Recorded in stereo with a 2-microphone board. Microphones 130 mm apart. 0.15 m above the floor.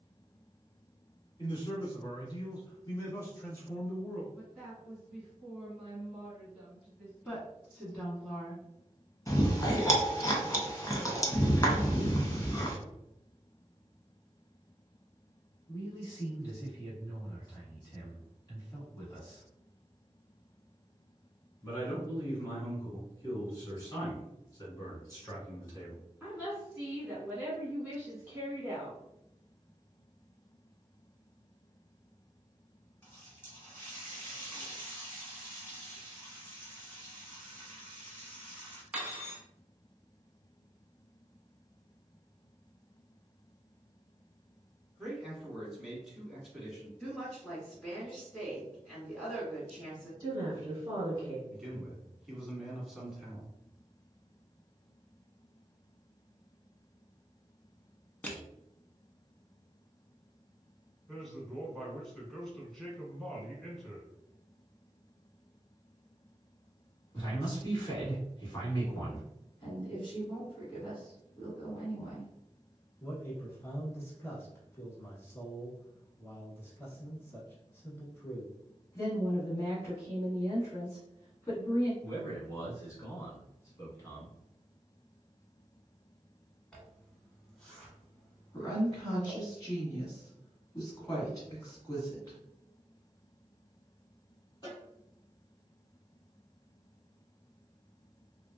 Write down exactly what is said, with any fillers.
In the service of our ideals, we may thus transform the world. But that was before my martyrdom to this. But, sit down, Laura. Really seemed as if he had known our Tiny Tim and felt with us. But I don't believe my uncle killed Sir Simon, said Bernard, striking the table. I must see that whatever you wish is carried out. Drake afterwards made two expeditions. Too much like Spanish steak and the other good chances. Soon after, father came. To begin with, he was a man of some talent. There's the door by which the ghost of Jacob Marley entered. But I must be fed if I make one. And if she won't forgive us, we'll go anyway. What a profound disgust fills my soul while discussing such simple truth. Then one of the Mactor came in the entrance, put Brian... Whoever it was is gone, spoke Tom. Her unconscious genius was quite exquisite.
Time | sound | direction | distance
1.4 | a man speaking | 35° left (ahead or behind) | 1.6 m
4.3 | a woman speaking | 10° right (ahead or behind) | 1.5 m
7.2 | a woman speaking | 5° left (ahead or behind) | 1.3 m
9.3 | chewing | 25° left (ahead or behind) | 0.7 m
15.7 | a man speaking | 30° left (ahead or behind) | 1.4 m
21.6 | a man speaking | 30° left (ahead or behind) | 1.8 m
26.2 | a woman speaking | 10° right (ahead or behind) | 1.5 m
33.0 | a running tap | 15° left (ahead or behind) | 1.0 m
38.9 | cutlery clinking | 15° right (ahead or behind) | 0.8 m
45.0 | a man speaking | 5° right (ahead or behind) | 1.1 m
47.0 | a woman speaking | 5° left (ahead or behind) | 1.2 m
50.2 | a woman speaking | 25° right (ahead or behind) | 1.2 m
51.5 | a man speaking | 5° right (ahead or behind) | 1.0 m
58.2 | crushing | 10° left (ahead or behind) | 0.6 m
61.1 | a man speaking | 5° left (ahead or behind) | 1.1 m
67.1 | a man speaking | 30° left (ahead or behind) | 1.6 m
69.6 | a woman speaking | 35° left (ahead or behind) | 1.8 m
73.0 | a man speaking | 20° left (ahead or behind) | 1.1 m
79.0 | a woman speaking | 25° left (ahead or behind) | 1.5 m
82.0 | a man speaking | 25° left (ahead or behind) | 1.3 m
86.7 | a zipper | 5° left (ahead or behind) | 0.9 m
88.5 | a woman speaking | 25° left (ahead or behind) | 1.5 m
94.6 | a snare drum | 30° left (ahead or behind) | 1.8 m